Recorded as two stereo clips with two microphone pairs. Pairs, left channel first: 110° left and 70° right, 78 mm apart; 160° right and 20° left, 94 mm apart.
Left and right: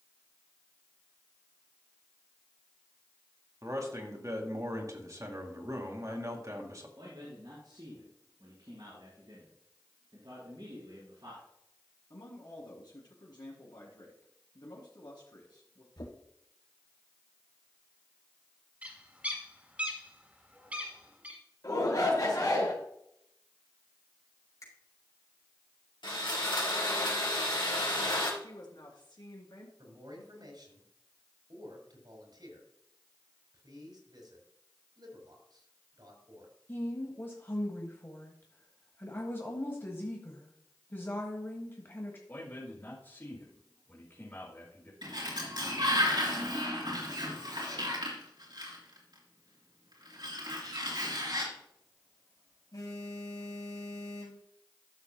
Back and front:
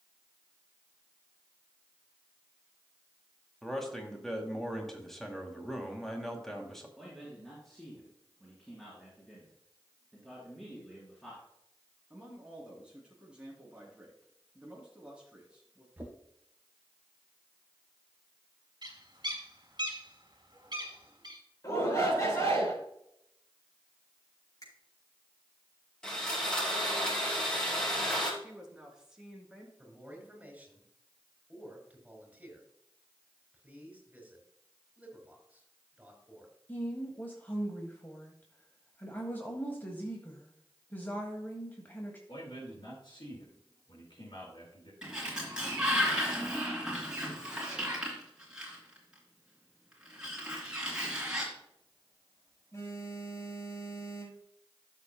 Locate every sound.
3.6 s a man speaking: 75° right, 1.9 m
7.0 s a man speaking: 75° right, 3.5 m
12.1 s a man speaking: 95° left, 2.5 m
16.0 s knocking: 85° left, 3 m
18.8 s a bird: straight ahead, 2.5 m
21.6 s a shout: 145° left, 4.5 m
24.6 s a finger snap: 155° left, 5 m
26.0 s sawing: 115° left, 3.5 m
28.4 s a woman speaking: 100° left, 3 m
29.8 s a man speaking: 60° right, 4.5 m
36.7 s a woman speaking: 140° left, 1.5 m
42.3 s a man speaking: 170° left, 4.5 m
45.0 s a sliding door: 60° right, 3.5 m
51.5 s a phone buzzing: 140° left, 5.5 m